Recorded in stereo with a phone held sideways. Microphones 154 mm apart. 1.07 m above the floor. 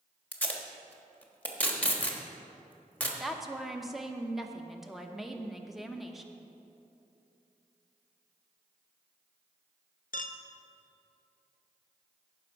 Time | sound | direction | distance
0.3 | tape being pulled | 10° left (ahead or behind) | 1.3 m
3.2 | a woman speaking | centre (ahead or behind) | 0.9 m
10.1 | a clink | 70° left (ahead or behind) | 0.6 m